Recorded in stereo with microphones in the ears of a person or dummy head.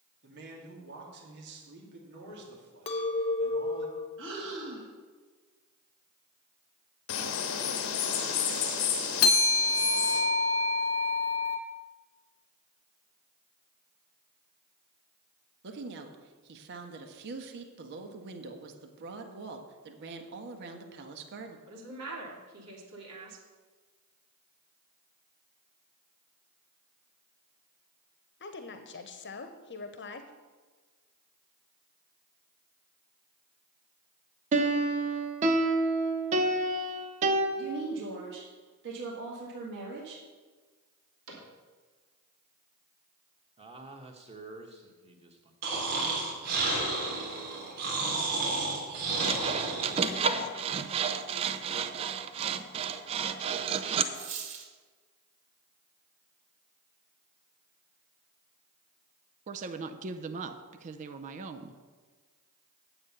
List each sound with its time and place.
0.2 s a man speaking: 55° right (ahead or behind), 3 m
2.9 s a clink: 35° left (ahead or behind), 0.8 m
4.2 s breathing: 60° right (ahead or behind), 3 m
7.1 s a bird: 65° left (ahead or behind), 1.2 m
9.2 s a bell: 70° left (ahead or behind), 1.2 m
15.6 s a woman speaking: 55° right (ahead or behind), 1.4 m
21.7 s a woman speaking: 80° right, 3 m
28.4 s a woman speaking: 50° left (ahead or behind), 0.9 m
34.5 s a piano: 35° right (ahead or behind), 1.1 m
37.6 s a woman speaking: 55° right (ahead or behind), 1.8 m
41.3 s a cupboard door: 75° right (ahead or behind), 3 m
43.6 s a man speaking: 30° right (ahead or behind), 1.2 m
45.6 s snoring: 50° right (ahead or behind), 3.5 m
49.2 s sawing: 30° right (ahead or behind), 0.6 m
54.1 s a dropped coin: 35° right (ahead or behind), 1.7 m
59.5 s a woman speaking: 35° right (ahead or behind), 0.7 m